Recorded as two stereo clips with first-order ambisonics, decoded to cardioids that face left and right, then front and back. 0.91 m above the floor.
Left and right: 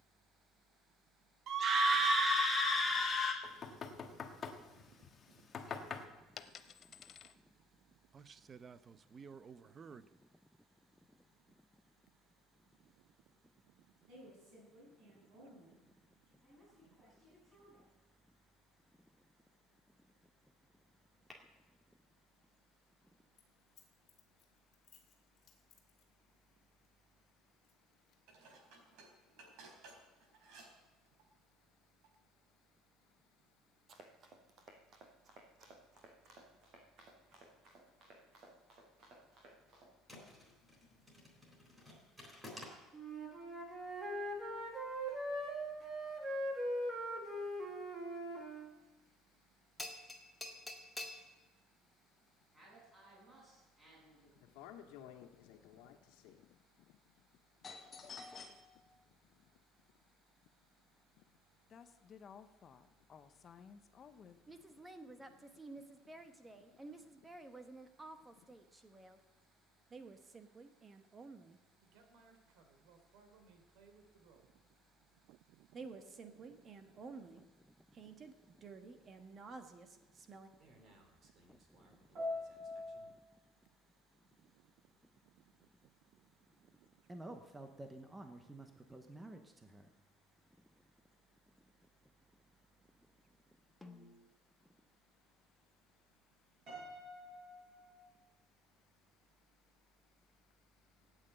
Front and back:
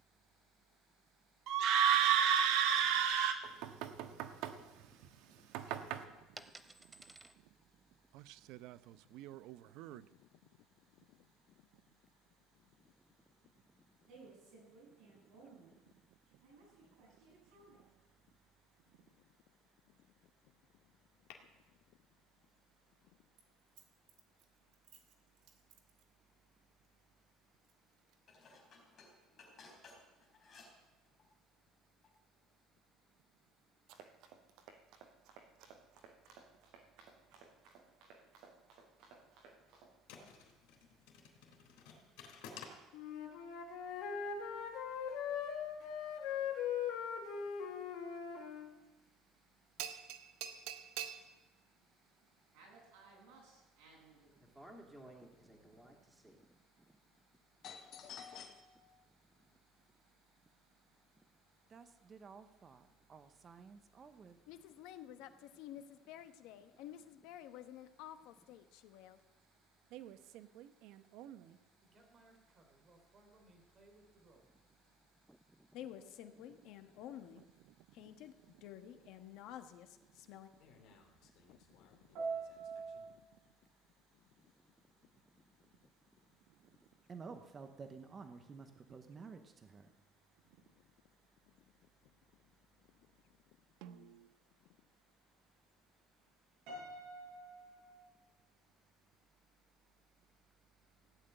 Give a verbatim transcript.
Hush, said Athos, we are overheard. They were simply and only. I must request you to tell them. Farm adjoining is a delight to see. Thus did all thought, all science, all wit. Missus Lynde was up to see Missus Barry today, and Missus Barry was in an awful state, she wailed. They were simply and only. He kept my covered while Sparkle made play with the rope. They were simply and only painted, dirty, and nauseous smelling. There now, exclaimed Squire with satisfaction. M O felt that in honor he must propose marriage to her.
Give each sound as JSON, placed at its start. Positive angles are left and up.
{"t": 1.5, "sound": "a scream", "azimuth_deg": -135, "distance_m": 1.4}
{"t": 3.4, "sound": "knocking", "azimuth_deg": 160, "distance_m": 1.3}
{"t": 6.4, "sound": "a dropped coin", "azimuth_deg": 100, "distance_m": 0.7}
{"t": 8.1, "sound": "a man speaking", "azimuth_deg": -155, "distance_m": 0.5}
{"t": 14.1, "sound": "a woman speaking", "azimuth_deg": -130, "distance_m": 9.5}
{"t": 16.4, "sound": "a woman speaking", "azimuth_deg": 180, "distance_m": 8.5}
{"t": 21.3, "sound": "tapping", "azimuth_deg": 0, "distance_m": 1.9}
{"t": 23.4, "sound": "keys jangling", "azimuth_deg": 145, "distance_m": 2.5}
{"t": 28.3, "sound": "dishes clattering", "azimuth_deg": -60, "distance_m": 4.5}
{"t": 33.9, "sound": "running footsteps", "azimuth_deg": -150, "distance_m": 1.8}
{"t": 40.1, "sound": "a thud", "azimuth_deg": -5, "distance_m": 3.5}
{"t": 42.9, "sound": "a flute", "azimuth_deg": -20, "distance_m": 1.8}
{"t": 49.8, "sound": "a bell", "azimuth_deg": 175, "distance_m": 1.5}
{"t": 52.5, "sound": "a man speaking", "azimuth_deg": -160, "distance_m": 9.5}
{"t": 54.4, "sound": "a man speaking", "azimuth_deg": 90, "distance_m": 1.8}
{"t": 57.6, "sound": "a doorbell", "azimuth_deg": 25, "distance_m": 1.4}
{"t": 61.7, "sound": "a woman speaking", "azimuth_deg": 125, "distance_m": 0.8}
{"t": 64.5, "sound": "a woman speaking", "azimuth_deg": -10, "distance_m": 1.0}
{"t": 69.9, "sound": "a woman speaking", "azimuth_deg": -155, "distance_m": 1.0}
{"t": 71.8, "sound": "a man speaking", "azimuth_deg": -110, "distance_m": 3.0}
{"t": 75.7, "sound": "a woman speaking", "azimuth_deg": -25, "distance_m": 1.3}
{"t": 80.6, "sound": "a man speaking", "azimuth_deg": -35, "distance_m": 3.0}
{"t": 82.2, "sound": "a piano", "azimuth_deg": -145, "distance_m": 4.5}
{"t": 87.1, "sound": "a man speaking", "azimuth_deg": -150, "distance_m": 0.8}
{"t": 93.8, "sound": "a snare drum", "azimuth_deg": 175, "distance_m": 1.0}
{"t": 96.7, "sound": "a piano", "azimuth_deg": -145, "distance_m": 8.0}